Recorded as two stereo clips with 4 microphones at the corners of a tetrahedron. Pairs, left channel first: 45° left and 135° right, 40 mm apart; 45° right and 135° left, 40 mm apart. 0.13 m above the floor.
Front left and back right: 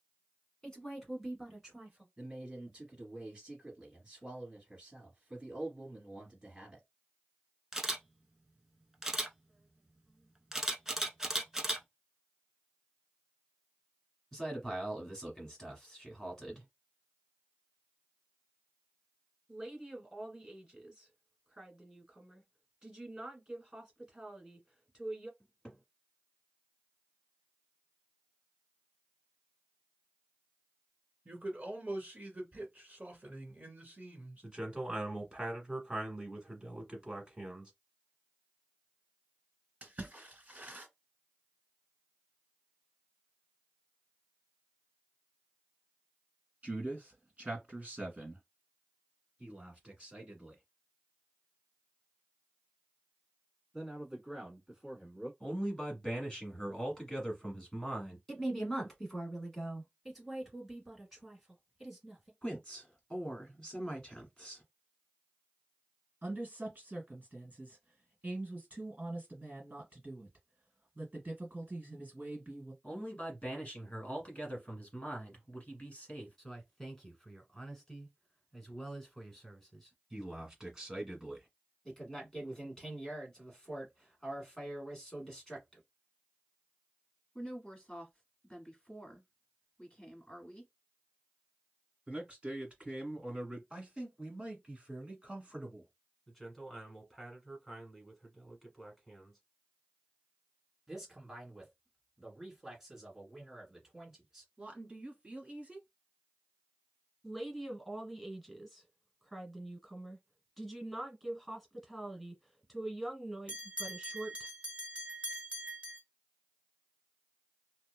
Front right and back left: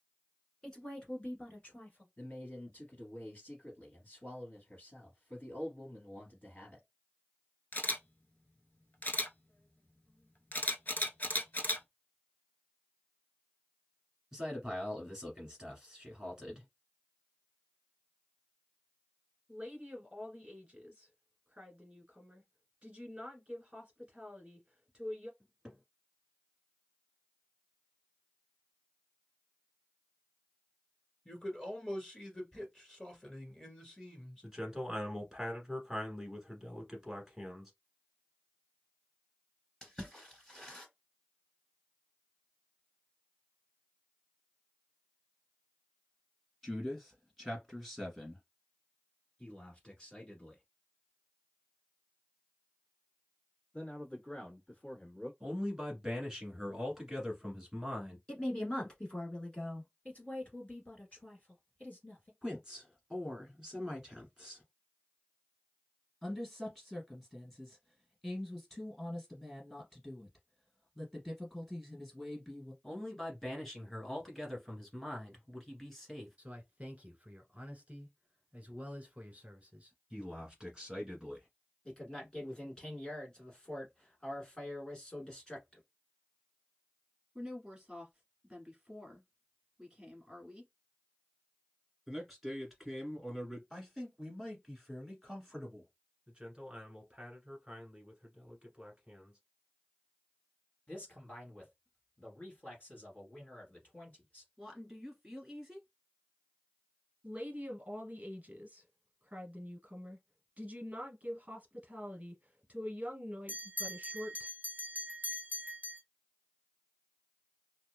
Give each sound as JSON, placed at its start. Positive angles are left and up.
{"t": 0.6, "sound": "a woman speaking", "azimuth_deg": 5, "distance_m": 1.2}
{"t": 2.2, "sound": "a man speaking", "azimuth_deg": -70, "distance_m": 1.6}
{"t": 7.7, "sound": "a camera shutter", "azimuth_deg": -60, "distance_m": 0.7}
{"t": 14.3, "sound": "a man speaking", "azimuth_deg": 90, "distance_m": 1.4}
{"t": 19.5, "sound": "a woman speaking", "azimuth_deg": 180, "distance_m": 1.6}
{"t": 25.4, "sound": "a cupboard door", "azimuth_deg": 70, "distance_m": 1.3}
{"t": 31.2, "sound": "a man speaking", "azimuth_deg": -115, "distance_m": 1.5}
{"t": 34.4, "sound": "a man speaking", "azimuth_deg": -150, "distance_m": 1.2}
{"t": 39.8, "sound": "a splash", "azimuth_deg": -100, "distance_m": 2.0}
{"t": 46.6, "sound": "a man speaking", "azimuth_deg": -125, "distance_m": 2.0}
{"t": 49.4, "sound": "a man speaking", "azimuth_deg": -90, "distance_m": 1.4}
{"t": 53.7, "sound": "a man speaking", "azimuth_deg": -75, "distance_m": 1.2}
{"t": 55.4, "sound": "a man speaking", "azimuth_deg": 70, "distance_m": 1.2}
{"t": 58.3, "sound": "a woman speaking", "azimuth_deg": -30, "distance_m": 1.1}
{"t": 60.0, "sound": "a woman speaking", "azimuth_deg": -55, "distance_m": 2.0}
{"t": 62.4, "sound": "a woman speaking", "azimuth_deg": 75, "distance_m": 1.7}
{"t": 66.2, "sound": "a woman speaking", "azimuth_deg": -125, "distance_m": 2.0}
{"t": 72.8, "sound": "a man speaking", "azimuth_deg": 35, "distance_m": 1.3}
{"t": 76.4, "sound": "a man speaking", "azimuth_deg": 120, "distance_m": 1.2}
{"t": 80.1, "sound": "a man speaking", "azimuth_deg": 175, "distance_m": 1.6}
{"t": 81.8, "sound": "a man speaking", "azimuth_deg": -10, "distance_m": 1.2}
{"t": 87.3, "sound": "a woman speaking", "azimuth_deg": 75, "distance_m": 1.3}
{"t": 92.1, "sound": "a man speaking", "azimuth_deg": -135, "distance_m": 1.9}
{"t": 93.7, "sound": "a man speaking", "azimuth_deg": -125, "distance_m": 1.5}
{"t": 96.3, "sound": "a man speaking", "azimuth_deg": 125, "distance_m": 1.2}
{"t": 100.9, "sound": "a man speaking", "azimuth_deg": -60, "distance_m": 1.9}
{"t": 104.6, "sound": "a woman speaking", "azimuth_deg": -145, "distance_m": 1.5}
{"t": 107.2, "sound": "a woman speaking", "azimuth_deg": 140, "distance_m": 1.5}
{"t": 113.5, "sound": "a bell", "azimuth_deg": 170, "distance_m": 0.6}